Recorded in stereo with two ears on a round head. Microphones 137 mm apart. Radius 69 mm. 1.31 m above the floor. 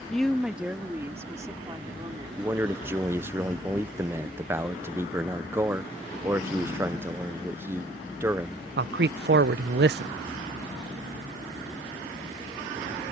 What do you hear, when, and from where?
0.1 s a woman speaking: 5° left (ahead or behind); by 3.0 s 30° right (ahead or behind)
2.4 s a man speaking: 15° right (ahead or behind)
8.8 s a man speaking: 75° right (ahead or behind)